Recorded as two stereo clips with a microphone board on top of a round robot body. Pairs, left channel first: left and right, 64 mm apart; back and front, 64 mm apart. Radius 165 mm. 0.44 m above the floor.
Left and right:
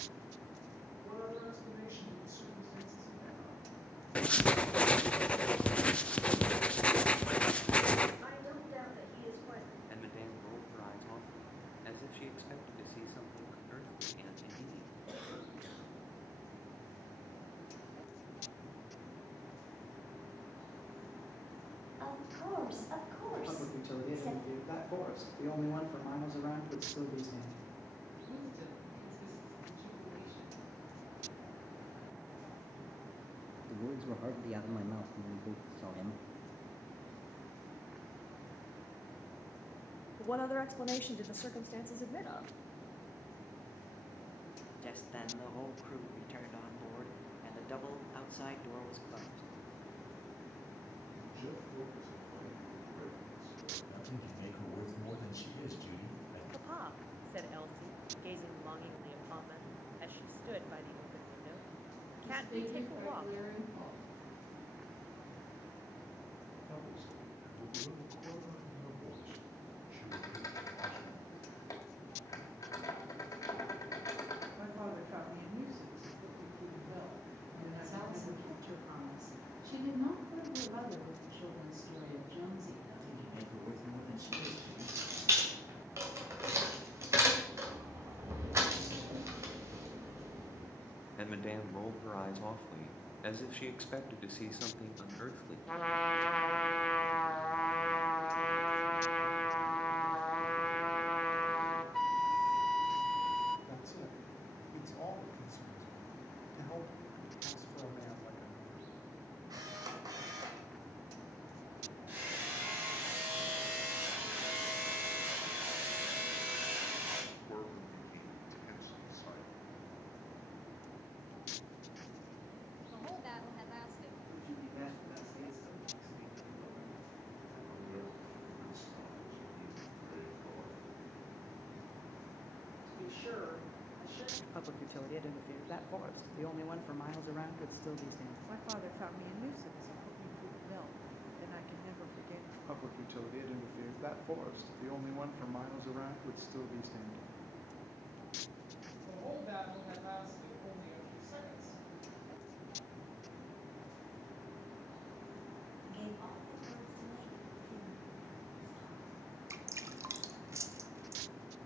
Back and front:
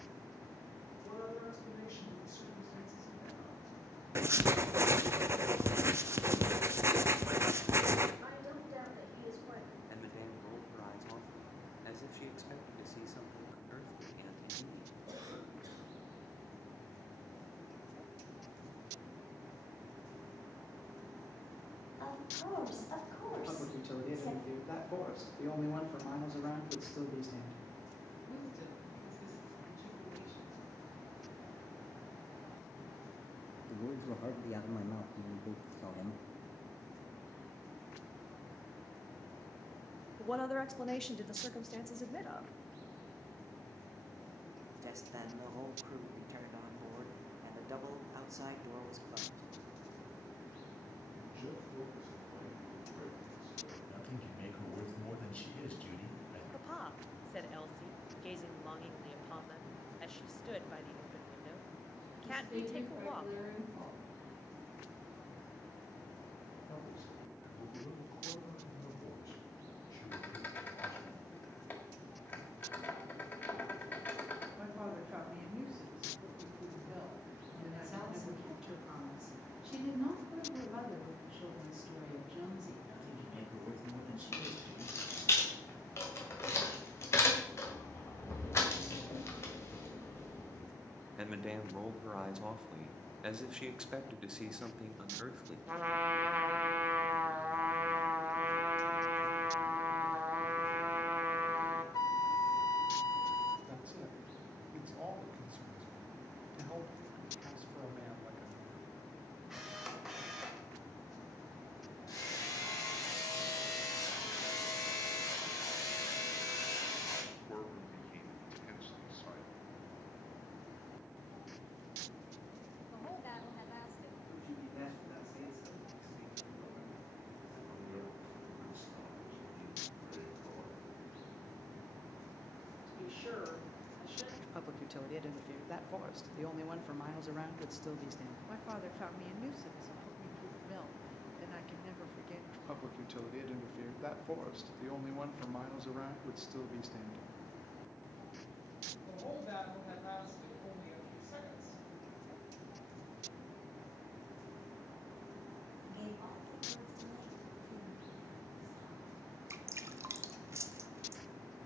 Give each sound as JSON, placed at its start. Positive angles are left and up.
{"t": 0.9, "sound": "a woman speaking", "azimuth_deg": -135, "distance_m": 7.5}
{"t": 4.2, "sound": "writing", "azimuth_deg": 25, "distance_m": 0.7}
{"t": 8.2, "sound": "a woman speaking", "azimuth_deg": -35, "distance_m": 3.0}
{"t": 9.9, "sound": "a man speaking", "azimuth_deg": 150, "distance_m": 1.2}
{"t": 15.1, "sound": "a cough", "azimuth_deg": -15, "distance_m": 3.0}
{"t": 22.0, "sound": "a woman speaking", "azimuth_deg": -160, "distance_m": 3.5}
{"t": 23.3, "sound": "a man speaking", "azimuth_deg": 130, "distance_m": 1.9}
{"t": 28.2, "sound": "a woman speaking", "azimuth_deg": -135, "distance_m": 6.0}
{"t": 33.7, "sound": "a man speaking", "azimuth_deg": -155, "distance_m": 0.9}
{"t": 40.2, "sound": "a woman speaking", "azimuth_deg": 105, "distance_m": 0.9}
{"t": 44.8, "sound": "a man speaking", "azimuth_deg": 25, "distance_m": 1.2}
{"t": 51.2, "sound": "a man speaking", "azimuth_deg": -65, "distance_m": 4.0}
{"t": 53.9, "sound": "a man speaking", "azimuth_deg": 115, "distance_m": 2.0}
{"t": 56.5, "sound": "a woman speaking", "azimuth_deg": -100, "distance_m": 0.7}
{"t": 62.2, "sound": "a woman speaking", "azimuth_deg": -70, "distance_m": 5.0}
{"t": 66.7, "sound": "a man speaking", "azimuth_deg": -150, "distance_m": 3.0}
{"t": 70.1, "sound": "a squeak", "azimuth_deg": 120, "distance_m": 1.6}
{"t": 74.6, "sound": "a woman speaking", "azimuth_deg": -70, "distance_m": 1.8}
{"t": 77.5, "sound": "a woman speaking", "azimuth_deg": -80, "distance_m": 6.5}
{"t": 82.9, "sound": "a man speaking", "azimuth_deg": -75, "distance_m": 5.0}
{"t": 84.3, "sound": "keys jangling", "azimuth_deg": -130, "distance_m": 2.5}
{"t": 91.2, "sound": "a man speaking", "azimuth_deg": 60, "distance_m": 1.2}
{"t": 95.7, "sound": "a trumpet", "azimuth_deg": 25, "distance_m": 1.5}
{"t": 101.9, "sound": "a flute", "azimuth_deg": 170, "distance_m": 0.5}
{"t": 103.7, "sound": "a man speaking", "azimuth_deg": 65, "distance_m": 1.7}
{"t": 109.5, "sound": "a camera shutter", "azimuth_deg": -85, "distance_m": 2.0}
{"t": 112.1, "sound": "hammering", "azimuth_deg": -150, "distance_m": 2.5}
{"t": 117.3, "sound": "a man speaking", "azimuth_deg": 115, "distance_m": 1.3}
{"t": 122.9, "sound": "a woman speaking", "azimuth_deg": -160, "distance_m": 1.1}
{"t": 124.3, "sound": "a man speaking", "azimuth_deg": -125, "distance_m": 5.5}
{"t": 127.7, "sound": "a man speaking", "azimuth_deg": -60, "distance_m": 5.0}
{"t": 132.9, "sound": "a woman speaking", "azimuth_deg": -80, "distance_m": 7.5}
{"t": 134.4, "sound": "a man speaking", "azimuth_deg": 80, "distance_m": 0.9}
{"t": 138.5, "sound": "a woman speaking", "azimuth_deg": -80, "distance_m": 0.9}
{"t": 142.5, "sound": "a man speaking", "azimuth_deg": -75, "distance_m": 1.3}
{"t": 149.1, "sound": "a woman speaking", "azimuth_deg": -125, "distance_m": 3.5}
{"t": 155.9, "sound": "a woman speaking", "azimuth_deg": -30, "distance_m": 4.0}
{"t": 159.5, "sound": "dripping", "azimuth_deg": -45, "distance_m": 0.6}